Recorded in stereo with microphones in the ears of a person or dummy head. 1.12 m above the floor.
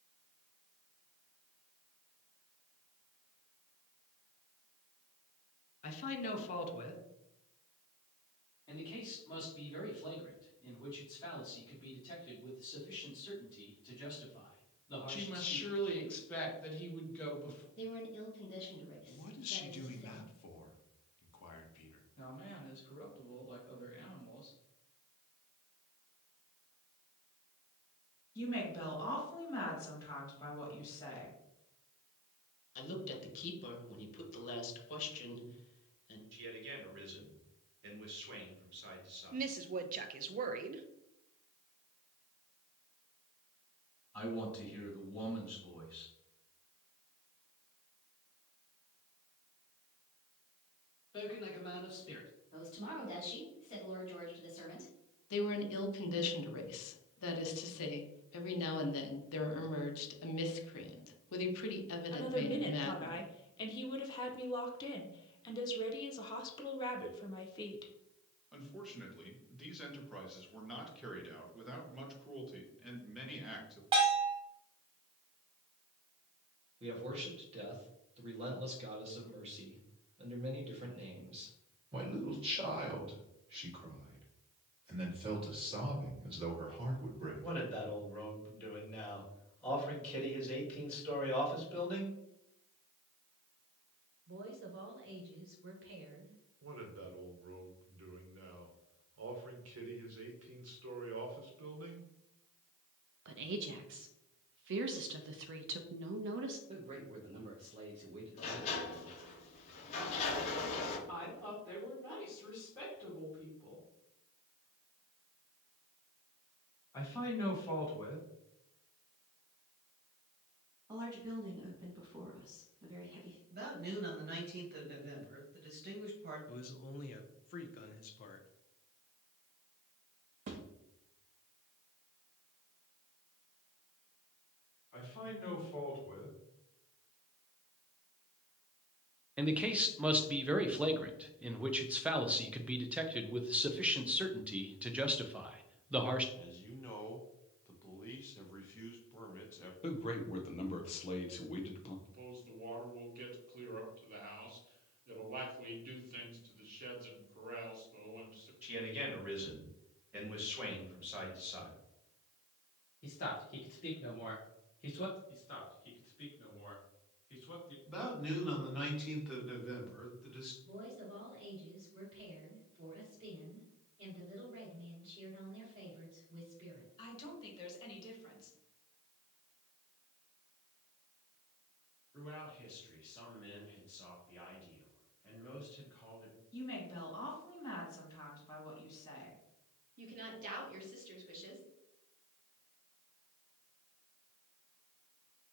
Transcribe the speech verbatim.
I find no fault with. And the case must be very flagrant, in which its fallacy could be detected with sufficient certainty to justify the She harshest must surely treatment. expect that he would go before. They were an ill-conditioned race. What is That she is to doing say. that for? Inquired Peter. Now man is corruptible like other animals. You make Bill awfully mad sometimes by what you say. I looked at the keeper when he put the last question, and She had again arisen and was swaying from side to side. Missus Woodchuck is worried. I want to hear the woman's voice. Spoken like a man of spirit. Goes tomorrow, does she? Said Lord George to the servant. They were an ill-conditioned race. That is to say, every now and then there emerged a miscreant with a pretty evident Another vein of minute, thought madness. I, and he would have had me locked in, and as ready as a hospital rabbit for my fate. Unfortunately, these enterprises were not carried out without much cruelty and many acts of. We have worshipped Death, the relentless goddess of mercy, under many different names. My little child, she cried, and then fell to sobbing as though her heart would break. What had that old rogue been doing now? Offering Kitty his eighteen-story office building? Boys of all ages were paired. What had that old rogue been doing now? Offering Kitty his eighteen-story office building? But Ajax, fiercest of the three, took no notice. How great were the number of slaves who waited. I thought they were nice, respectable people. I find no fault with. A large building opened before us, a very heavy. About noon on the nineteenth of November, the distinguished part was only a freak on his part. I find no fault with. And the case must be very flagrant, in which its fallacy could be detected with sufficient certainty to justify the harsh. As you know, the police have refused permits. How great were the number of slaves who waited upon. Suppose the water will get clear up to the house. It'll likely do things to the sheds and corrals, though. And she had again arisen and was swaying from side to side. He stopped. He could speak no more. He swept. He stopped. He could speak no more. He swept. The... About noon on the nineteenth of November, the dis- boys of all ages were paired for a spin, and the little red men cheered on their favorites with spirit. I don't think there's any difference. Throughout history, some men had sought the ideal, and most had called it. You make Bill awfully mad sometimes by what you say. You cannot doubt your sister's wishes.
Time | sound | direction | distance
5.8 | a man speaking | 35° left (ahead or behind) | 0.8 m
8.7 | a man speaking | 20° left (ahead or behind) | 2.5 m
15.1 | a woman speaking | 5° left (ahead or behind) | 1.0 m
17.8 | a woman speaking | 30° left (ahead or behind) | 0.9 m
19.1 | a man speaking | 80° left | 0.9 m
22.2 | a man speaking | 35° left (ahead or behind) | 1.7 m
28.4 | a woman speaking | 15° left (ahead or behind) | 1.9 m
32.8 | a woman speaking | 40° left (ahead or behind) | 1.3 m
36.3 | a man speaking | 60° right (ahead or behind) | 1.2 m
39.3 | a woman speaking | 45° right (ahead or behind) | 0.5 m
44.1 | a man speaking | 5° left (ahead or behind) | 2.5 m
51.1 | a man speaking | 20° left (ahead or behind) | 1.6 m
52.5 | a woman speaking | 30° left (ahead or behind) | 2.5 m
55.3 | a woman speaking | 75° left (ahead or behind) | 0.9 m
62.1 | a woman speaking | 20° left (ahead or behind) | 0.6 m
68.5 | a man speaking | 5° right (ahead or behind) | 1.2 m
73.9 | a bell | 35° right (ahead or behind) | 0.9 m
76.8 | a man speaking | 35° right (ahead or behind) | 1.4 m
81.9 | a man speaking | 30° right (ahead or behind) | 1.8 m
87.4 | a man speaking | 5° left (ahead or behind) | 1.9 m
94.3 | a woman speaking | 65° right (ahead or behind) | 1.1 m
96.6 | a man speaking | 80° right | 1.0 m
103.2 | a woman speaking | 70° right (ahead or behind) | 0.7 m
106.7 | a man speaking | 35° right (ahead or behind) | 0.7 m
108.4 | a sliding door | 35° left (ahead or behind) | 1.0 m
111.1 | a woman speaking | 5° left (ahead or behind) | 1.9 m
116.9 | a man speaking | 10° left (ahead or behind) | 1.4 m
120.9 | a woman speaking | 25° right (ahead or behind) | 1.6 m
123.5 | a man speaking | 55° right (ahead or behind) | 1.3 m
126.5 | a man speaking | 40° left (ahead or behind) | 0.5 m
130.5 | a thud | 35° right (ahead or behind) | 0.6 m
134.9 | a man speaking | 40° left (ahead or behind) | 1.9 m
139.4 | a man speaking | 10° right (ahead or behind) | 0.5 m
146.3 | a man speaking | 10° left (ahead or behind) | 0.8 m
149.8 | a man speaking | 25° left (ahead or behind) | 0.7 m
152.1 | a man speaking | 55° right (ahead or behind) | 1.4 m
158.6 | a man speaking | 15° right (ahead or behind) | 1.5 m
163.0 | a man speaking | 35° left (ahead or behind) | 1.0 m
165.3 | a man speaking | 30° left (ahead or behind) | 1.7 m
167.8 | a man speaking | 10° right (ahead or behind) | 1.4 m
170.6 | a woman speaking | 35° right (ahead or behind) | 2 m
177.0 | a woman speaking | 25° left (ahead or behind) | 1.5 m
182.1 | a man speaking | centre (ahead or behind) | 1.3 m
186.5 | a woman speaking | 15° left (ahead or behind) | 1.9 m
190.0 | a woman speaking | 50° right (ahead or behind) | 1.2 m